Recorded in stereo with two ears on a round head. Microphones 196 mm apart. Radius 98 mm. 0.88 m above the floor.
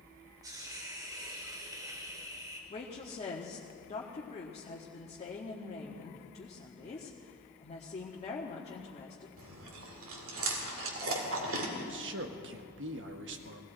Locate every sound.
0.4 s a hiss: 20° right (ahead or behind), 1.8 m
2.7 s a woman speaking: 30° left (ahead or behind), 1.4 m
9.4 s chewing: 65° right (ahead or behind), 2.5 m
11.8 s a man speaking: 60° right (ahead or behind), 1.2 m